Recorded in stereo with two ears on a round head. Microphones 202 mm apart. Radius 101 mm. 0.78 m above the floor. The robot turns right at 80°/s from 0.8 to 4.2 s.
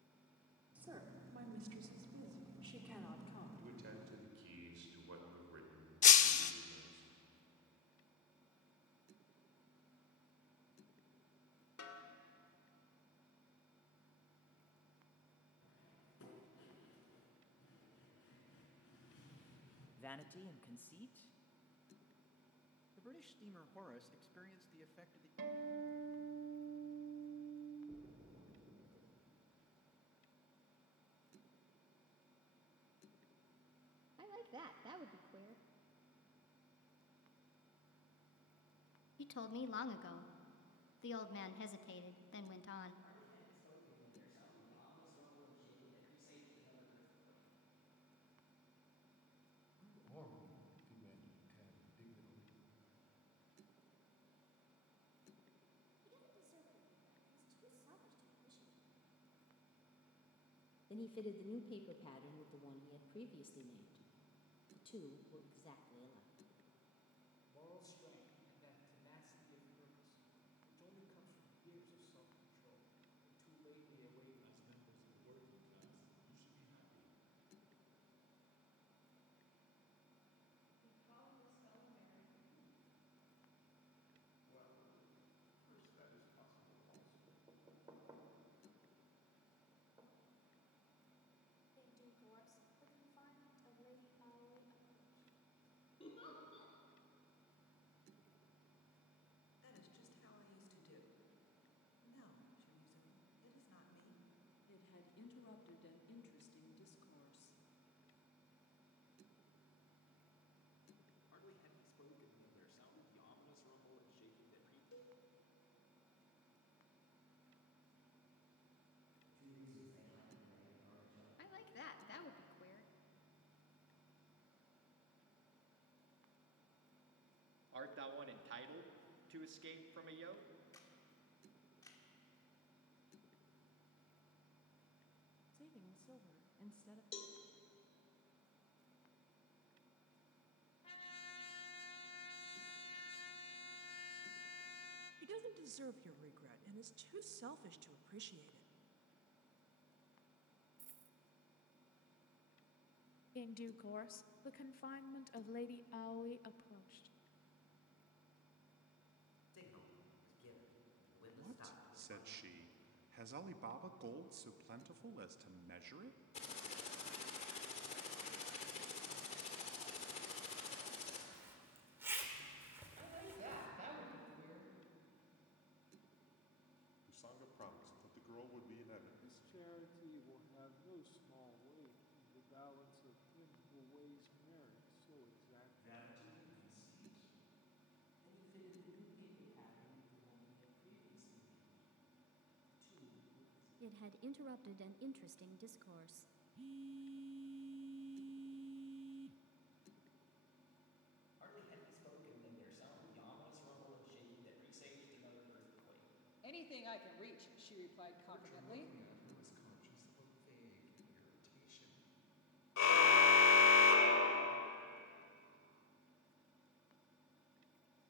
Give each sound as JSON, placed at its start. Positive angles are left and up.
{"t": 0.8, "sound": "a woman speaking", "azimuth_deg": -175, "distance_m": 2.5}
{"t": 3.6, "sound": "a man speaking", "azimuth_deg": -150, "distance_m": 3.5}
{"t": 6.0, "sound": "breaking glass", "side_deg": 35, "distance_m": 0.7}
{"t": 11.8, "sound": "a snare drum", "side_deg": 75, "distance_m": 2.0}
{"t": 15.6, "sound": "cutlery clinking", "side_deg": 55, "distance_m": 5.0}
{"t": 20.0, "sound": "a man speaking", "side_deg": 10, "distance_m": 0.6}
{"t": 23.0, "sound": "a man speaking", "side_deg": 0, "distance_m": 0.9}
{"t": 25.4, "sound": "a guitar", "side_deg": -60, "distance_m": 1.8}
{"t": 27.9, "sound": "a splash", "side_deg": -25, "distance_m": 3.0}
{"t": 34.2, "sound": "a woman speaking", "side_deg": -20, "distance_m": 0.6}
{"t": 39.2, "sound": "a woman speaking", "side_deg": 55, "distance_m": 0.9}
{"t": 43.0, "sound": "a man speaking", "side_deg": 45, "distance_m": 4.5}
{"t": 49.8, "sound": "a man speaking", "side_deg": 10, "distance_m": 3.5}
{"t": 56.0, "sound": "a woman speaking", "side_deg": -20, "distance_m": 2.0}
{"t": 60.9, "sound": "a woman speaking", "side_deg": 25, "distance_m": 1.1}
{"t": 67.5, "sound": "a man speaking", "side_deg": 20, "distance_m": 3.5}
{"t": 74.4, "sound": "a man speaking", "side_deg": -55, "distance_m": 2.5}
{"t": 80.8, "sound": "a woman speaking", "side_deg": 30, "distance_m": 9.5}
{"t": 84.5, "sound": "a man speaking", "side_deg": 35, "distance_m": 5.0}
{"t": 87.3, "sound": "knocking", "side_deg": -15, "distance_m": 2.5}
{"t": 91.8, "sound": "a woman speaking", "side_deg": 15, "distance_m": 2.5}
{"t": 96.0, "sound": "a giggle", "side_deg": 25, "distance_m": 3.0}
{"t": 99.6, "sound": "a woman speaking", "side_deg": 65, "distance_m": 3.0}
{"t": 104.7, "sound": "a woman speaking", "side_deg": 50, "distance_m": 1.6}
{"t": 111.3, "sound": "a man speaking", "side_deg": 65, "distance_m": 2.5}
{"t": 114.9, "sound": "a cowbell", "side_deg": 70, "distance_m": 3.5}
{"t": 119.3, "sound": "a man speaking", "side_deg": -35, "distance_m": 8.5}
{"t": 121.4, "sound": "a woman speaking", "side_deg": 50, "distance_m": 1.5}
{"t": 127.7, "sound": "a man speaking", "side_deg": -55, "distance_m": 1.5}
{"t": 130.7, "sound": "a camera shutter", "side_deg": 15, "distance_m": 2.5}
{"t": 135.5, "sound": "a woman speaking", "side_deg": 5, "distance_m": 1.0}
{"t": 137.1, "sound": "a cowbell", "side_deg": 25, "distance_m": 1.8}
{"t": 140.8, "sound": "a trumpet", "side_deg": 25, "distance_m": 1.0}
{"t": 145.2, "sound": "a woman speaking", "side_deg": -50, "distance_m": 0.6}
{"t": 150.8, "sound": "a dropped coin", "side_deg": -40, "distance_m": 1.2}
{"t": 153.3, "sound": "a woman speaking", "side_deg": 40, "distance_m": 0.6}
{"t": 159.5, "sound": "a man speaking", "side_deg": 75, "distance_m": 3.5}
{"t": 161.4, "sound": "a man speaking", "side_deg": -45, "distance_m": 0.8}
{"t": 166.3, "sound": "typing on a keyboard", "side_deg": 30, "distance_m": 2.5}
{"t": 171.3, "sound": "a zipper", "side_deg": -10, "distance_m": 2.0}
{"t": 173.0, "sound": "a woman speaking", "side_deg": -35, "distance_m": 4.5}
{"t": 177.1, "sound": "a man speaking", "side_deg": 30, "distance_m": 1.7}
{"t": 179.2, "sound": "a man speaking", "side_deg": 20, "distance_m": 1.2}
{"t": 185.8, "sound": "a man speaking", "side_deg": 50, "distance_m": 7.0}
{"t": 188.2, "sound": "a woman speaking", "side_deg": 10, "distance_m": 5.5}
{"t": 193.8, "sound": "a woman speaking", "side_deg": -45, "distance_m": 0.5}
{"t": 196.6, "sound": "a phone buzzing", "side_deg": -25, "distance_m": 0.5}
{"t": 201.4, "sound": "a man speaking", "side_deg": 35, "distance_m": 5.5}
{"t": 206.4, "sound": "a woman speaking", "side_deg": 25, "distance_m": 1.5}
{"t": 208.3, "sound": "a woman speaking", "side_deg": 40, "distance_m": 3.5}
{"t": 212.8, "sound": "a car horn", "side_deg": 60, "distance_m": 2.0}